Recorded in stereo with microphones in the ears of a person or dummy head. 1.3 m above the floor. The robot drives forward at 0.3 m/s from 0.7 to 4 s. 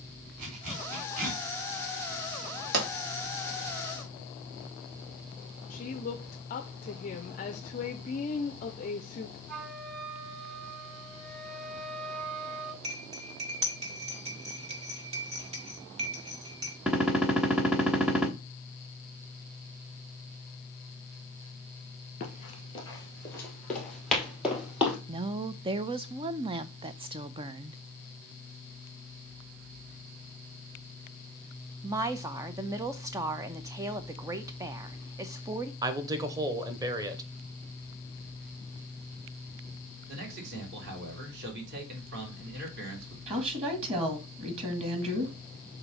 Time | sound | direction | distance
0.4 | a zipper | 45° right (ahead or behind) | 2.5 m
2.7 | a pop | 55° right (ahead or behind) | 2.5 m
5.7 | a woman speaking | 35° left (ahead or behind) | 0.6 m
9.5 | a flute | 55° right (ahead or behind) | 4 m
12.8 | cutlery clinking | 30° right (ahead or behind) | 1.2 m
16.9 | a gunshot | centre (ahead or behind) | 0.9 m
22.2 | running footsteps | 35° left (ahead or behind) | 1.7 m
25.1 | a woman speaking | 25° right (ahead or behind) | 0.5 m
31.8 | a woman speaking | 15° right (ahead or behind) | 0.7 m
35.8 | a man speaking | 20° right (ahead or behind) | 0.9 m
40.1 | a man speaking | 60° right (ahead or behind) | 2.5 m
43.3 | a woman speaking | 30° right (ahead or behind) | 1.8 m